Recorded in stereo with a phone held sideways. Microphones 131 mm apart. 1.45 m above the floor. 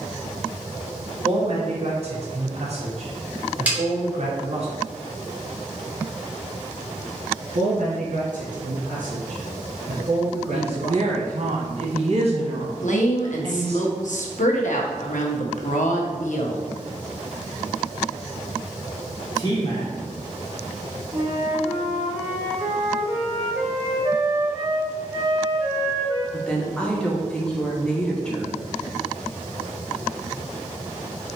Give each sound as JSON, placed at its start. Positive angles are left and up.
{"t": 1.2, "sound": "a man speaking", "side_deg": -55, "distance_m": 2.0}
{"t": 3.7, "sound": "a snare drum", "side_deg": -10, "distance_m": 2.5}
{"t": 7.5, "sound": "a man speaking", "side_deg": -75, "distance_m": 1.9}
{"t": 10.5, "sound": "a woman speaking", "side_deg": -65, "distance_m": 1.3}
{"t": 12.8, "sound": "a woman speaking", "side_deg": 70, "distance_m": 1.3}
{"t": 19.4, "sound": "a man speaking", "side_deg": 35, "distance_m": 2.0}
{"t": 21.1, "sound": "a flute", "side_deg": -25, "distance_m": 2.0}
{"t": 26.3, "sound": "a woman speaking", "side_deg": 10, "distance_m": 1.5}